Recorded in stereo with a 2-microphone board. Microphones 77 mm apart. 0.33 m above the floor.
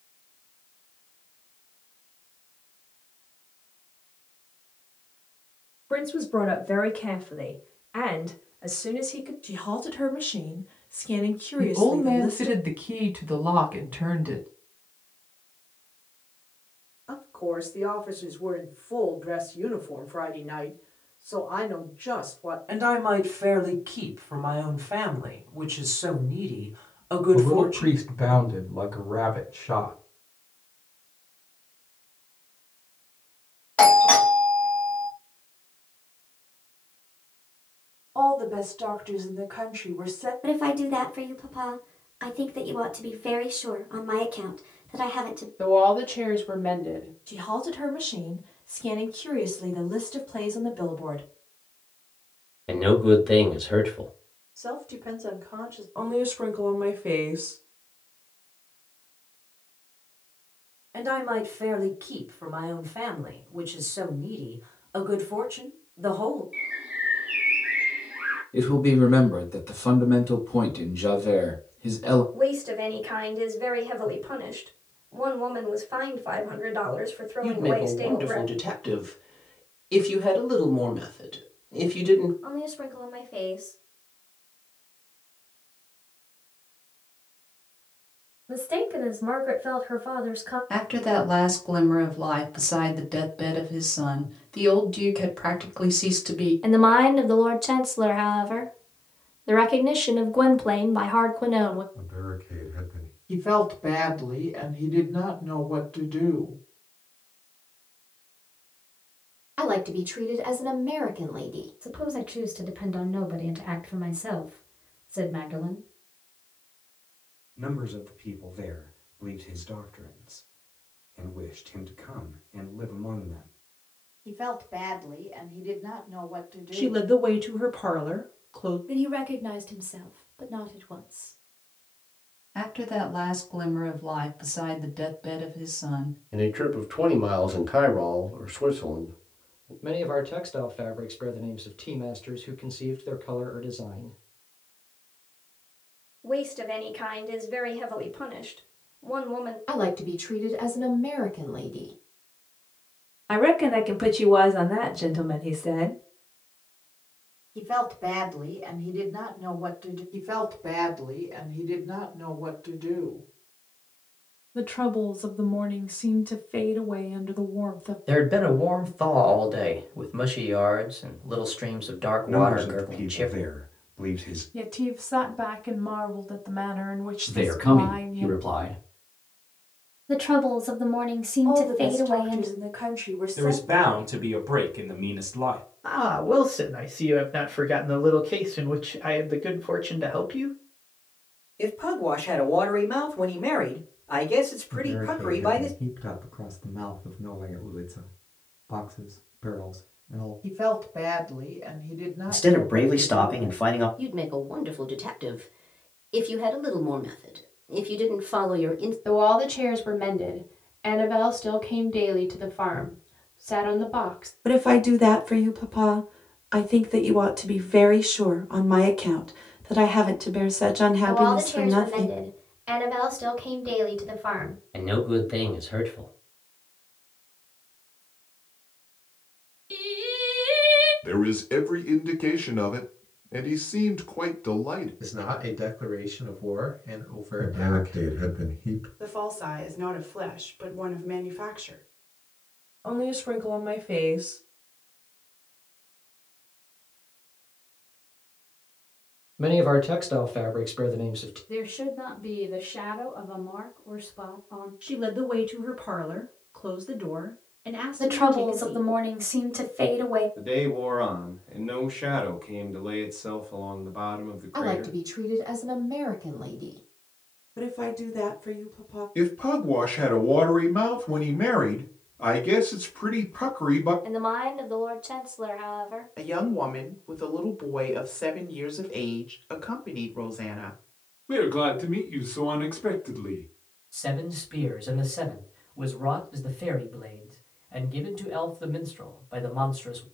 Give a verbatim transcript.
Prince was brought up very carefully, and as soon as he could... She halted her machine, scanning curiously... The old man the fitted the key to the lock and turned it. Of course, the officers were in full dress uniform Friday night, so I know just what... And I might fairly keep for my own family, which is so needy, a good fortune. The little priest bounded like a rabbit shot. All the best doctors in the country were set... But if I do that for you, Papa, I think that you ought to be very sure, on my account, that I haven't to... Though all the chairs were mended, she halted her machine, scanning curiously the list of plays on the billboard. And no good thing is hurtful. Self-defense unconscious. Only a sprinkle on my face. And I might fairly keep for my own family, which is so needy, a good fortune, the whole... It will be remembered that the fundamental point in Javert, his ele- Waste of any kind is very heavily punished. One woman was fined five hundred dollars for throwing You'd away a stale bread. You'd make a wonderful detective if you had a little more method. If you didn't... Only a sprinkle on my face. Mistaken as Margaret felt her father's com- After that last glimmer of life beside the deathbed of his son, the old Duke had practically ceased to be. In the mind of the Lord Chancellor, however, the recognition of Gwynplaine by Hardquanonne was... A barricade had been... He felt badly, and he did not know what to do. I like to be treated as an American lady. Suppose I choose to depend on nobody and to act for myself, said Magdalen. Numbers of the people there believed his doctrines and wished him to come and live among them. He felt badly, and he did not know what to do. She led the way to her parlor, clothed. Then he recognized himself, but not at once. After that last glimmer of life beside the deathbed of his son, and a trip of twenty miles in Tyrol or Switzerland. Many of our textile fabrics bear the names of tea masters who conceived their color or design. Waste of any kind is very heavily punished. One woman... I like to be treated as an American lady. I reckon I can put you wise on that, gentlemen, he said. He felt badly, and he did not know what to do. He felt badly, and he did not know what to do. The troubles of the morning seemed to fade away under the warmth of... There had been a warm thaw all day, with mushy yards and little streams of dark water gurgling chipper. Believed his... Yetive sat back and marveled at the manner in which... They are coming, he replied. The troubles of the morning seemed all to fade away and... in the country were there was bound to be a break in the meanest life. Ah, Wilson, I see you have not forgotten the little case in which I had the good fortune to help you. If Pugwash had a watery mouth when he married, I guess it's pretty puckery by this... heaped up across the mouth of Novaya Ulica. Boxes, barrels, and all. He felt badly, and he did not... Instead of bravely stopping and finding out... You'd make a wonderful detective if you had a little more method. If you didn't follow your... In Though all the chairs were mended, Annabelle still came daily to the farm, sat on the box. But if I do that for you, Papa, I think that you ought to be very sure, on my account, that I haven't to bear such unhappiness for nothing. Though all the chairs were mended, Annabelle still came daily to the farm. And no good thing is hurtful. There is every indication of it, and he seemed quite delighted. It's not a declaration of war and overt. A barricade had been heaped. The false eye is not of flesh, but one of manufacture. Only a sprinkle on my face. Many of our textile fabrics bear the names of... There should not be the shadow of a mark or spot on... She led the way to her parlor, closed the door, and asked... The troubles of the morning seemed to fade away. The day wore on, and no shadow came to lay itself along the bottom of the crater. I like to be treated as an American lady. But if I do that for you, Papa... If Pugwash had a watery mouth when he married, I guess it's pretty puckery, but... In the mind of the Lord Chancellor, however... A young woman with a little boy of seven years of age accompanied Rosanna. We are glad to meet you so unexpectedly. Seven spears, and the seventh was wrought as the fairy blades, and given to Elf the minstrel by the monstrous...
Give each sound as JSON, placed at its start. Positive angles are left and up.
{"t": 5.9, "sound": "a man speaking", "side_deg": 20, "distance_m": 1.0}
{"t": 9.4, "sound": "a woman speaking", "side_deg": 25, "distance_m": 0.9}
{"t": 11.6, "sound": "a woman speaking", "side_deg": -25, "distance_m": 1.0}
{"t": 17.1, "sound": "a woman speaking", "side_deg": 25, "distance_m": 1.3}
{"t": 22.7, "sound": "a woman speaking", "side_deg": -40, "distance_m": 1.6}
{"t": 27.3, "sound": "a man speaking", "side_deg": 35, "distance_m": 1.8}
{"t": 33.8, "sound": "a doorbell", "side_deg": 20, "distance_m": 1.3}
{"t": 38.1, "sound": "a woman speaking", "side_deg": -30, "distance_m": 1.5}
{"t": 40.4, "sound": "a woman speaking", "side_deg": -15, "distance_m": 1.2}
{"t": 45.6, "sound": "a woman speaking", "side_deg": 25, "distance_m": 1.4}
{"t": 47.3, "sound": "a woman speaking", "side_deg": 20, "distance_m": 1.6}
{"t": 52.7, "sound": "a man speaking", "side_deg": 0, "distance_m": 0.9}
{"t": 54.6, "sound": "a woman speaking", "side_deg": -35, "distance_m": 1.4}
{"t": 56.0, "sound": "a woman speaking", "side_deg": -25, "distance_m": 0.9}
{"t": 60.9, "sound": "a woman speaking", "side_deg": -35, "distance_m": 1.4}
{"t": 66.5, "sound": "a bird", "side_deg": -10, "distance_m": 1.0}
{"t": 68.5, "sound": "a man speaking", "side_deg": 35, "distance_m": 1.8}
{"t": 72.3, "sound": "a woman speaking", "side_deg": -45, "distance_m": 1.7}
{"t": 77.4, "sound": "a woman speaking", "side_deg": 10, "distance_m": 1.5}
{"t": 82.4, "sound": "a woman speaking", "side_deg": 10, "distance_m": 1.3}
{"t": 88.5, "sound": "a woman speaking", "side_deg": -25, "distance_m": 1.3}
{"t": 90.7, "sound": "a woman speaking", "side_deg": 10, "distance_m": 1.3}
{"t": 96.6, "sound": "a woman speaking", "side_deg": 0, "distance_m": 0.8}
{"t": 101.9, "sound": "a man speaking", "side_deg": -10, "distance_m": 2.0}
{"t": 103.3, "sound": "a woman speaking", "side_deg": 10, "distance_m": 1.4}
{"t": 109.6, "sound": "a woman speaking", "side_deg": -25, "distance_m": 1.0}
{"t": 111.8, "sound": "a woman speaking", "side_deg": -15, "distance_m": 1.1}
{"t": 117.6, "sound": "a man speaking", "side_deg": -10, "distance_m": 1.8}
{"t": 124.2, "sound": "a woman speaking", "side_deg": -20, "distance_m": 2.0}
{"t": 126.7, "sound": "a woman speaking", "side_deg": 0, "distance_m": 1.4}
{"t": 128.9, "sound": "a woman speaking", "side_deg": -20, "distance_m": 1.0}
{"t": 132.6, "sound": "a woman speaking", "side_deg": 10, "distance_m": 1.7}
{"t": 136.3, "sound": "a man speaking", "side_deg": -5, "distance_m": 1.0}
{"t": 139.8, "sound": "a man speaking", "side_deg": 10, "distance_m": 1.0}
{"t": 146.2, "sound": "a woman speaking", "side_deg": 10, "distance_m": 1.2}
{"t": 149.7, "sound": "a woman speaking", "side_deg": 25, "distance_m": 1.4}
{"t": 153.3, "sound": "a woman speaking", "side_deg": 0, "distance_m": 1.4}
{"t": 157.6, "sound": "a woman speaking", "side_deg": -25, "distance_m": 1.6}
{"t": 160.1, "sound": "a woman speaking", "side_deg": -40, "distance_m": 1.4}
{"t": 164.6, "sound": "a woman speaking", "side_deg": 20, "distance_m": 0.9}
{"t": 168.1, "sound": "a man speaking", "side_deg": -5, "distance_m": 1.3}
{"t": 172.3, "sound": "a man speaking", "side_deg": 15, "distance_m": 1.0}
{"t": 174.5, "sound": "a woman speaking", "side_deg": 5, "distance_m": 1.9}
{"t": 177.3, "sound": "a man speaking", "side_deg": 10, "distance_m": 2.0}
{"t": 180.1, "sound": "a woman speaking", "side_deg": 0, "distance_m": 1.9}
{"t": 181.4, "sound": "a woman speaking", "side_deg": -35, "distance_m": 1.6}
{"t": 183.4, "sound": "a man speaking", "side_deg": -45, "distance_m": 1.4}
{"t": 185.8, "sound": "a man speaking", "side_deg": 5, "distance_m": 0.9}
{"t": 191.6, "sound": "a man speaking", "side_deg": 30, "distance_m": 1.3}
{"t": 194.7, "sound": "a man speaking", "side_deg": 30, "distance_m": 1.5}
{"t": 200.4, "sound": "a woman speaking", "side_deg": -40, "distance_m": 1.8}
{"t": 202.3, "sound": "a man speaking", "side_deg": 20, "distance_m": 1.0}
{"t": 204.0, "sound": "a woman speaking", "side_deg": -20, "distance_m": 0.9}
{"t": 209.1, "sound": "a woman speaking", "side_deg": 10, "distance_m": 1.1}
{"t": 214.4, "sound": "a woman speaking", "side_deg": -5, "distance_m": 0.9}
{"t": 221.1, "sound": "a woman speaking", "side_deg": -10, "distance_m": 2.0}
{"t": 224.7, "sound": "a man speaking", "side_deg": 0, "distance_m": 1.1}
{"t": 229.7, "sound": "singing", "side_deg": -15, "distance_m": 2.5}
{"t": 231.0, "sound": "a man speaking", "side_deg": 20, "distance_m": 1.0}
{"t": 235.0, "sound": "a man speaking", "side_deg": -45, "distance_m": 1.8}
{"t": 237.4, "sound": "a man speaking", "side_deg": -45, "distance_m": 1.8}
{"t": 239.0, "sound": "a woman speaking", "side_deg": -15, "distance_m": 2.0}
{"t": 242.8, "sound": "a woman speaking", "side_deg": -20, "distance_m": 1.0}
{"t": 249.4, "sound": "a man speaking", "side_deg": 5, "distance_m": 1.2}
{"t": 251.5, "sound": "a woman speaking", "side_deg": 25, "distance_m": 1.2}
{"t": 254.8, "sound": "a woman speaking", "side_deg": -15, "distance_m": 0.8}
{"t": 258.0, "sound": "a woman speaking", "side_deg": -30, "distance_m": 1.9}
{"t": 260.4, "sound": "a man speaking", "side_deg": 0, "distance_m": 1.0}
{"t": 264.5, "sound": "a woman speaking", "side_deg": -55, "distance_m": 1.5}
{"t": 267.6, "sound": "a woman speaking", "side_deg": 45, "distance_m": 1.8}
{"t": 269.1, "sound": "a man speaking", "side_deg": 20, "distance_m": 1.0}
{"t": 274.0, "sound": "a woman speaking", "side_deg": -15, "distance_m": 1.1}
{"t": 276.2, "sound": "a woman speaking", "side_deg": 10, "distance_m": 1.0}
{"t": 281.3, "sound": "a man speaking", "side_deg": 20, "distance_m": 1.1}
{"t": 283.9, "sound": "a man speaking", "side_deg": 5, "distance_m": 2.0}